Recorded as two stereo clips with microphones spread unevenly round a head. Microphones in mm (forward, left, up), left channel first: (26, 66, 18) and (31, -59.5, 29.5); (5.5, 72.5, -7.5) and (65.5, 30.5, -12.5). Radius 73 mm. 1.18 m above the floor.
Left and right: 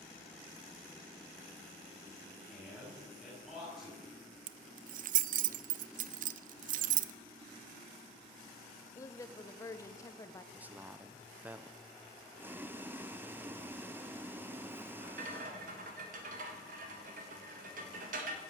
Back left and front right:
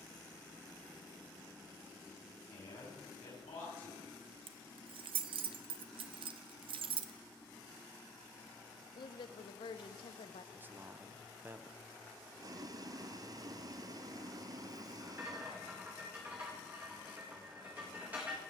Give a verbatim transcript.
Elizabeth was a virgin, tempered by this loud. Family.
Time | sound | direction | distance
2.2 | a man speaking | 175° right | 6 m
4.5 | keys jangling | 65° right | 0.5 m
8.9 | a woman speaking | 155° left | 0.8 m
10.5 | a man speaking | 10° right | 0.6 m
12.4 | boiling | 10° right | 0.5 m
15.0 | a rattle | 110° right | 2 m